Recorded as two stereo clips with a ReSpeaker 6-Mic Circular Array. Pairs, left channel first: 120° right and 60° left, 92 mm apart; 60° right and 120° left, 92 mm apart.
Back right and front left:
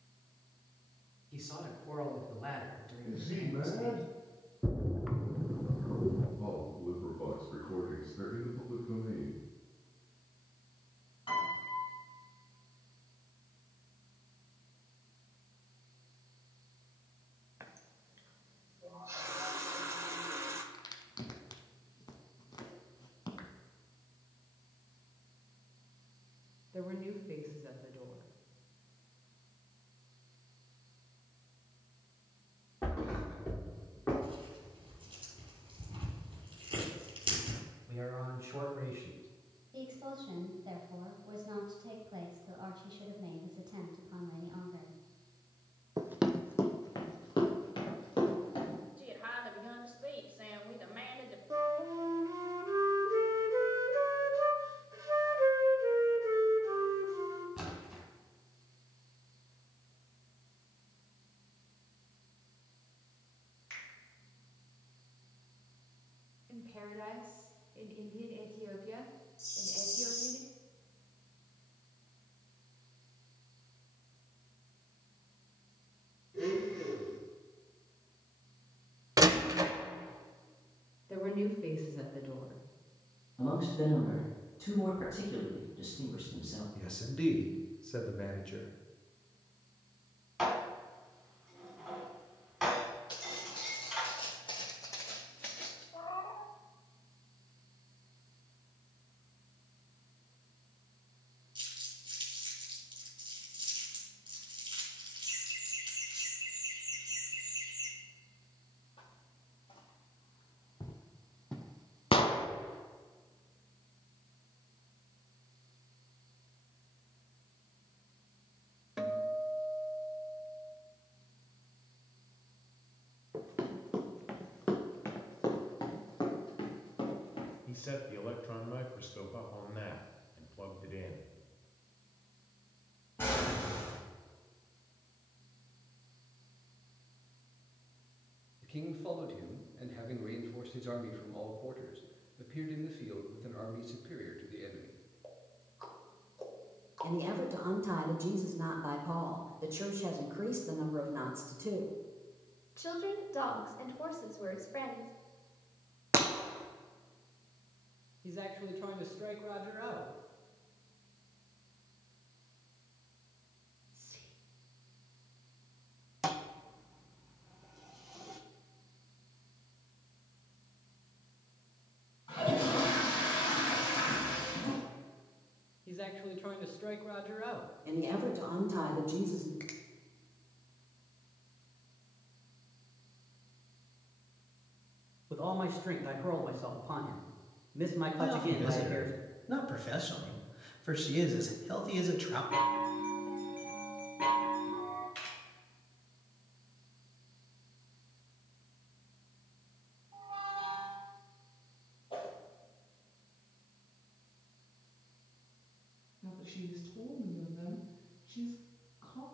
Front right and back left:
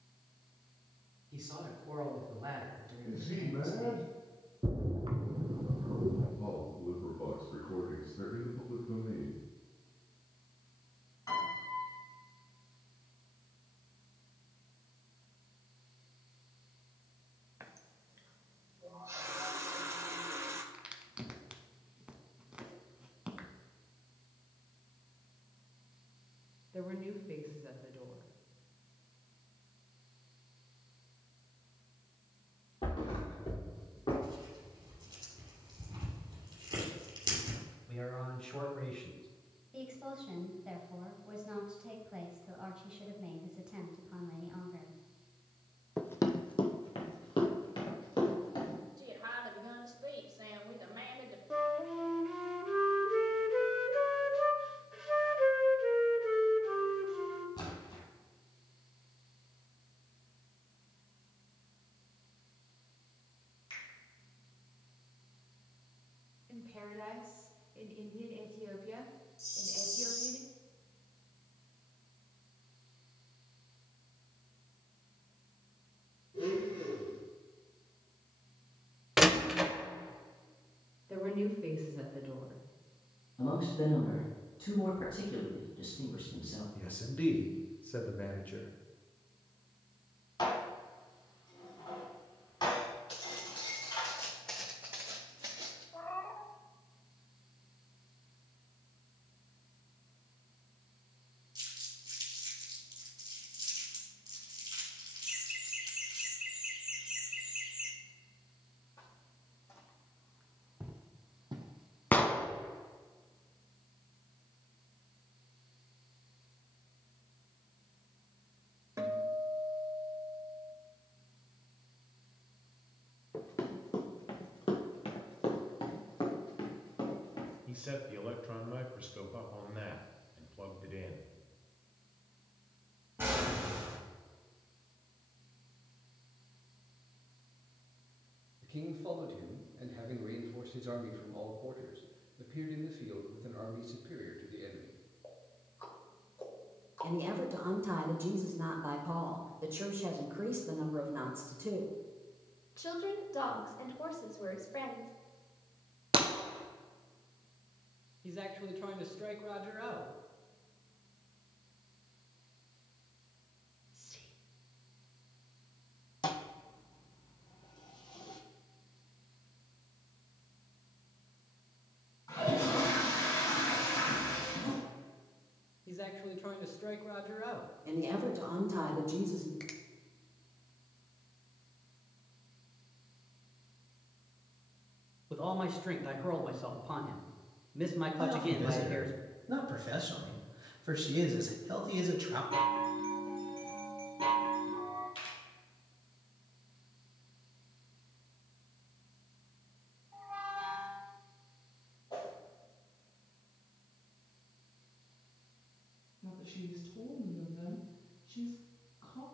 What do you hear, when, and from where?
1.3 s a man speaking: 150° left, 3 m
3.0 s a man speaking: 100° right, 3 m
4.6 s a splash: 150° left, 0.9 m
6.4 s a man speaking: 40° right, 3 m
11.3 s a piano: 105° right, 3 m
17.6 s a running tap: 90° left, 0.7 m
20.7 s a crack: 160° right, 0.7 m
26.7 s a woman speaking: 75° left, 1.1 m
32.8 s a thud: 55° right, 3 m
34.2 s tearing paper: 85° left, 2.5 m
37.9 s a man speaking: 15° left, 1.8 m
39.7 s a woman speaking: 40° left, 1.7 m
46.0 s running footsteps: 20° left, 0.6 m; by 48.8 s 90° right, 3.5 m
49.0 s a woman speaking: 125° left, 1.2 m
51.5 s a flute: 40° left, 0.7 m
57.6 s a splash: 25° right, 2 m
63.7 s a finger snap: 55° right, 3 m
66.5 s a woman speaking: 85° left, 1.2 m
69.4 s a rattle: 85° right, 1.7 m
76.3 s a blender: 40° right, 3 m
79.2 s a door slam: 35° left, 0.8 m
81.1 s a woman speaking: 175° left, 1.3 m
83.4 s a man speaking: 65° right, 2.5 m
86.8 s a man speaking: 60° right, 0.9 m
90.4 s dishes clattering: 30° right, 1.8 m
93.1 s footsteps: 80° right, 2.5 m; by 95.9 s 155° left, 2.5 m
95.9 s a cat meowing: 120° right, 0.6 m
101.5 s crumpling: 85° left, 2.5 m
105.2 s laughter: 40° left, 1.6 m
109.0 s footsteps: 110° right, 2.0 m; by 112.7 s 125° left, 1.6 m
112.1 s an explosion: 130° right, 0.7 m
119.0 s a guitar: 140° left, 0.9 m
123.3 s running footsteps: straight ahead, 1.3 m; by 127.6 s 100° right, 2.5 m
127.7 s a man speaking: 175° right, 1.1 m
133.2 s an explosion: straight behind, 1.8 m
138.6 s a man speaking: 150° left, 1.3 m
145.2 s ticking: 30° right, 1.6 m
147.0 s a woman speaking: 85° left, 1.2 m
152.8 s a woman speaking: 80° right, 1.2 m
156.1 s breaking glass: 120° left, 1.2 m
158.2 s a man speaking: 50° left, 1.1 m
163.9 s whispering: 35° left, 0.9 m
166.2 s a thud: 25° right, 0.9 m
172.3 s a toilet flushing: 100° right, 3.5 m
175.9 s a man speaking: 60° right, 0.9 m
177.8 s a woman speaking: 95° left, 1.6 m
179.6 s a finger snap: 125° right, 0.8 m
185.3 s a man speaking: 50° left, 1.0 m
188.2 s a man speaking: 150° left, 1.6 m
192.5 s a chime: 135° left, 1.6 m
195.2 s a camera shutter: 45° right, 3 m
200.1 s a squeak: 45° left, 0.5 m
202.1 s a whoosh: 100° right, 1.8 m
206.2 s a woman speaking: 80° right, 3 m